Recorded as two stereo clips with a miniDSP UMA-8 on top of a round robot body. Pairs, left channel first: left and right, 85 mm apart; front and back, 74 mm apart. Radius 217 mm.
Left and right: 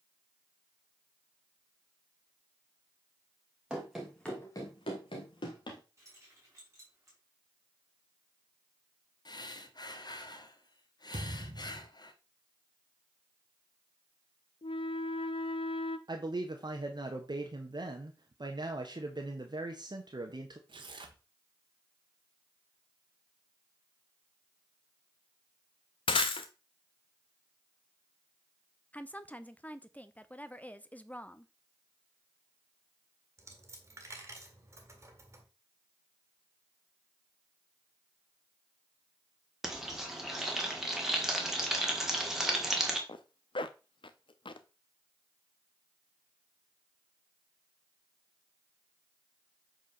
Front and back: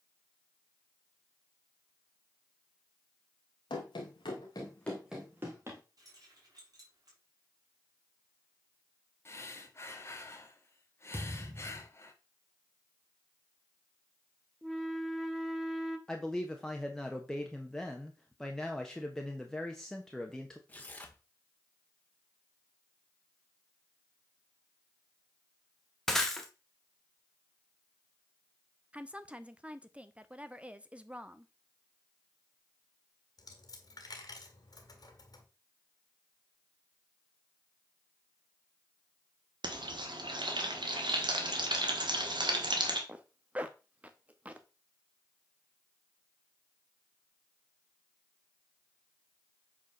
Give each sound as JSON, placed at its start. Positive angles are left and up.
{"t": 3.7, "sound": "running footsteps", "azimuth_deg": -10, "distance_m": 1.7}
{"t": 6.0, "sound": "keys jangling", "azimuth_deg": -145, "distance_m": 4.5}
{"t": 9.2, "sound": "breathing", "azimuth_deg": 55, "distance_m": 1.3}
{"t": 11.1, "sound": "a thud", "azimuth_deg": -115, "distance_m": 1.2}
{"t": 14.6, "sound": "a flute", "azimuth_deg": 90, "distance_m": 0.6}
{"t": 16.1, "sound": "a man speaking", "azimuth_deg": -80, "distance_m": 1.4}
{"t": 20.7, "sound": "tearing paper", "azimuth_deg": -70, "distance_m": 1.4}
{"t": 26.1, "sound": "breaking glass", "azimuth_deg": 85, "distance_m": 0.8}
{"t": 28.9, "sound": "a woman speaking", "azimuth_deg": 135, "distance_m": 1.1}
{"t": 33.4, "sound": "a dropped coin", "azimuth_deg": -35, "distance_m": 1.8}
{"t": 39.6, "sound": "frying", "azimuth_deg": -175, "distance_m": 1.8}
{"t": 43.1, "sound": "a zipper", "azimuth_deg": 110, "distance_m": 0.6}